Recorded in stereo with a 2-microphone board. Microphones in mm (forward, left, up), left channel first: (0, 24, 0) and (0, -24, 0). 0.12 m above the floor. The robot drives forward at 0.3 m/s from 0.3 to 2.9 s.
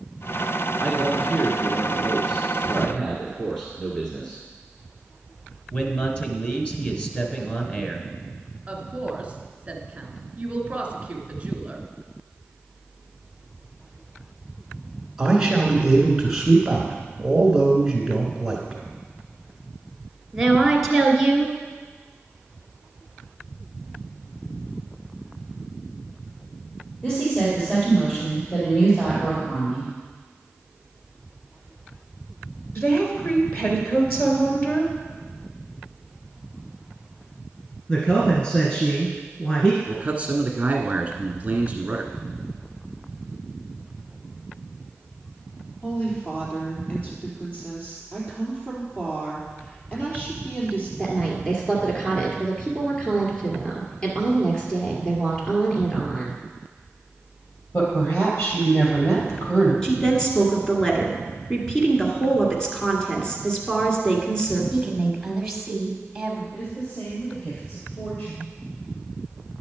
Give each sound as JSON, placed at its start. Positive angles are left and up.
{"t": 0.8, "sound": "a man speaking", "side_deg": 15, "distance_m": 1.2}
{"t": 5.7, "sound": "a man speaking", "side_deg": 30, "distance_m": 1.3}
{"t": 8.7, "sound": "a woman speaking", "side_deg": -25, "distance_m": 1.3}
{"t": 15.2, "sound": "a man speaking", "side_deg": -10, "distance_m": 1.1}
{"t": 20.3, "sound": "a woman speaking", "side_deg": 0, "distance_m": 1.5}
{"t": 27.0, "sound": "a woman speaking", "side_deg": 25, "distance_m": 3.5}
{"t": 32.8, "sound": "a woman speaking", "side_deg": 45, "distance_m": 2.0}
{"t": 37.9, "sound": "a man speaking", "side_deg": 20, "distance_m": 1.9}
{"t": 39.9, "sound": "a man speaking", "side_deg": -30, "distance_m": 1.3}
{"t": 45.8, "sound": "a woman speaking", "side_deg": 35, "distance_m": 3.5}
{"t": 51.0, "sound": "a woman speaking", "side_deg": 20, "distance_m": 2.0}
{"t": 57.7, "sound": "a woman speaking", "side_deg": 65, "distance_m": 3.0}
{"t": 59.8, "sound": "a woman speaking", "side_deg": 15, "distance_m": 1.8}
{"t": 64.7, "sound": "a woman speaking", "side_deg": -5, "distance_m": 1.9}
{"t": 66.5, "sound": "a woman speaking", "side_deg": 60, "distance_m": 2.5}